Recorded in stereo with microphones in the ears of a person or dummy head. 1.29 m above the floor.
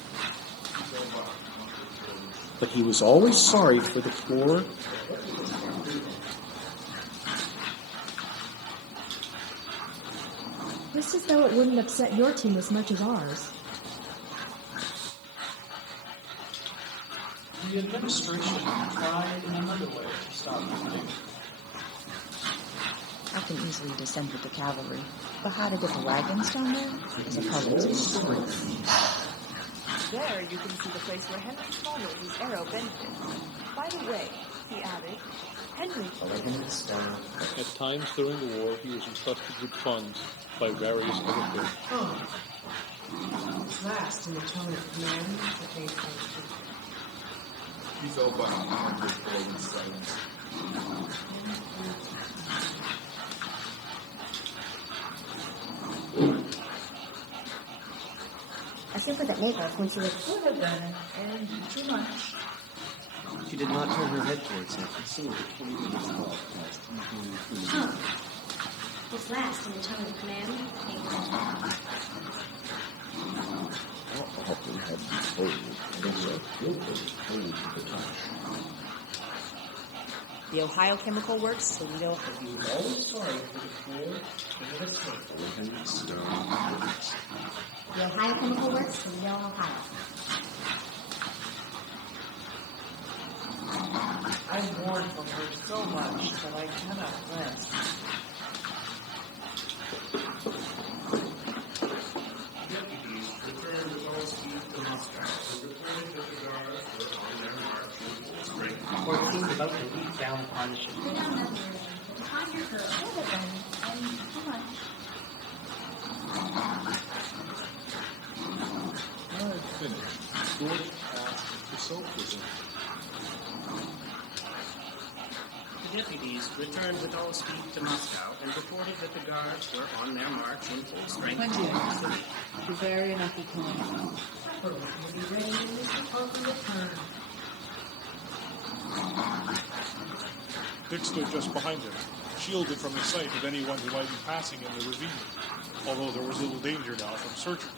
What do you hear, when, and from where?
0.7 s a man speaking: 70° left (ahead or behind), 7.5 m
2.6 s a man speaking: 30° left (ahead or behind), 0.5 m
4.9 s a man speaking: 55° left (ahead or behind), 5.5 m
10.9 s a woman speaking: 70° right (ahead or behind), 0.6 m
17.6 s a woman speaking: 30° left (ahead or behind), 3.5 m
23.3 s a woman speaking: 25° left (ahead or behind), 0.6 m
27.2 s a man speaking: 55° left (ahead or behind), 9.5 m
28.5 s breathing: 80° right, 2.5 m
30.1 s a woman speaking: 10° right (ahead or behind), 1.1 m
36.2 s a man speaking: 65° left (ahead or behind), 5 m
37.6 s a man speaking: 30° left (ahead or behind), 0.6 m
41.9 s a woman speaking: 5° left (ahead or behind), 5 m
48.0 s a man speaking: 75° right (ahead or behind), 3.5 m
51.2 s a woman speaking: 80° left, 5.5 m
56.1 s a whoosh: 35° left (ahead or behind), 3.5 m
58.9 s a woman speaking: 20° right (ahead or behind), 1.2 m
60.3 s a woman speaking: 65° right (ahead or behind), 3.5 m
63.5 s a man speaking: 5° left (ahead or behind), 1.1 m
65.0 s a man speaking: 35° right (ahead or behind), 1.5 m
67.7 s a woman speaking: 5° left (ahead or behind), 8 m
74.1 s a man speaking: 40° left (ahead or behind), 0.6 m
75.9 s a man speaking: 50° left (ahead or behind), 5 m
80.5 s a woman speaking: 40° left (ahead or behind), 0.5 m
82.3 s a man speaking: 10° left (ahead or behind), 6 m
85.3 s a man speaking: 65° left (ahead or behind), 1.5 m
88.0 s a woman speaking: 55° left (ahead or behind), 1.3 m
94.5 s a woman speaking: 5° right (ahead or behind), 5.5 m
99.9 s running footsteps: 30° left (ahead or behind), 3 m
102.6 s a man speaking: 80° left, 5.5 m
109.1 s a man speaking: 10° left (ahead or behind), 3.5 m
111.0 s a woman speaking: 60° left (ahead or behind), 7.5 m
113.0 s a woman speaking: 10° left (ahead or behind), 2 m
119.3 s a man speaking: 35° right (ahead or behind), 1.6 m
125.8 s a man speaking: 80° left, 1.4 m
131.4 s a woman speaking: 45° right (ahead or behind), 1.3 m
134.4 s a man speaking: 80° left, 6 m
140.9 s a man speaking: 5° right (ahead or behind), 0.8 m